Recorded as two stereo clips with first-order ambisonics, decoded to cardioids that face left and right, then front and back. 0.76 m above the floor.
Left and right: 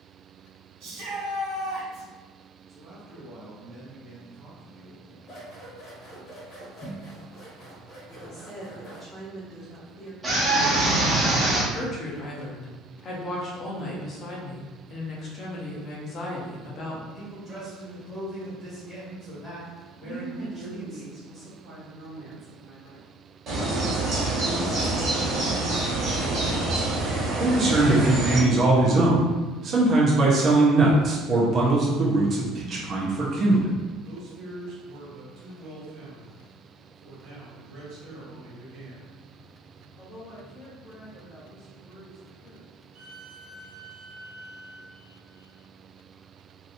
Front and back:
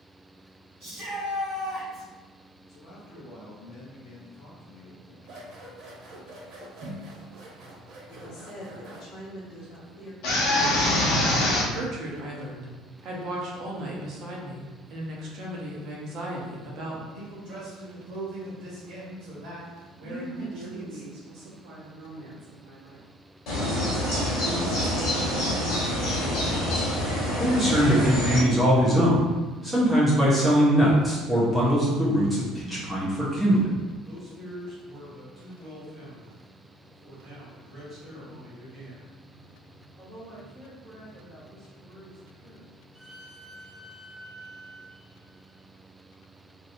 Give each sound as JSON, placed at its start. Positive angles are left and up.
{"t": 0.8, "sound": "a shout", "azimuth_deg": -135, "distance_m": 1.6}
{"t": 2.7, "sound": "a man speaking", "azimuth_deg": -25, "distance_m": 0.8}
{"t": 5.3, "sound": "scissors", "azimuth_deg": 140, "distance_m": 0.8}
{"t": 8.1, "sound": "a woman speaking", "azimuth_deg": 20, "distance_m": 0.9}
{"t": 10.2, "sound": "a scream", "azimuth_deg": -10, "distance_m": 1.1}
{"t": 11.7, "sound": "a woman speaking", "azimuth_deg": 140, "distance_m": 0.7}
{"t": 17.1, "sound": "a man speaking", "azimuth_deg": 170, "distance_m": 1.4}
{"t": 20.0, "sound": "a woman speaking", "azimuth_deg": -160, "distance_m": 1.1}
{"t": 23.5, "sound": "a bird", "azimuth_deg": -35, "distance_m": 1.2}
{"t": 27.4, "sound": "a man speaking", "azimuth_deg": -105, "distance_m": 0.6}
{"t": 34.0, "sound": "a man speaking", "azimuth_deg": -105, "distance_m": 1.7}
{"t": 40.0, "sound": "a woman speaking", "azimuth_deg": 115, "distance_m": 1.2}
{"t": 42.9, "sound": "a violin", "azimuth_deg": -90, "distance_m": 1.5}